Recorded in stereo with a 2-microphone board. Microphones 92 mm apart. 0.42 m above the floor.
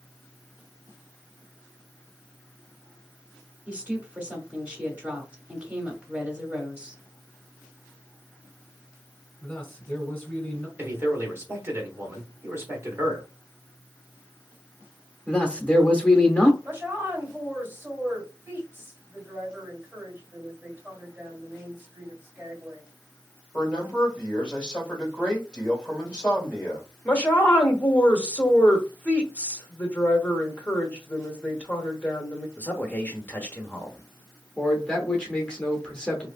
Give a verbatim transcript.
He stooped for something she had dropped and came up red as a rose. Thus, there was really no... If he thoroughly respected any woman, he respected her. Thus, there was really not... Push on for sore feet, the driver encouraged them as they tottered down the main street of Skagway. For a number of years, I suffered a great deal from insomnia. Mush on for sore feet, the driver encouraged them as they tottered down the... The supplication touched him home. Or that which makes no perceptible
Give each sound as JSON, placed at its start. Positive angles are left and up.
{"t": 3.7, "sound": "a woman speaking", "side_deg": -15, "distance_m": 0.9}
{"t": 9.4, "sound": "a man speaking", "side_deg": 20, "distance_m": 1.3}
{"t": 10.8, "sound": "a man speaking", "side_deg": -30, "distance_m": 1.3}
{"t": 15.3, "sound": "a man speaking", "side_deg": 15, "distance_m": 0.9}
{"t": 16.6, "sound": "a woman speaking", "side_deg": -25, "distance_m": 2.5}
{"t": 23.5, "sound": "a man speaking", "side_deg": 10, "distance_m": 1.8}
{"t": 27.1, "sound": "a woman speaking", "side_deg": 20, "distance_m": 0.9}
{"t": 32.6, "sound": "a man speaking", "side_deg": 20, "distance_m": 0.8}
{"t": 34.6, "sound": "a man speaking", "side_deg": 10, "distance_m": 0.8}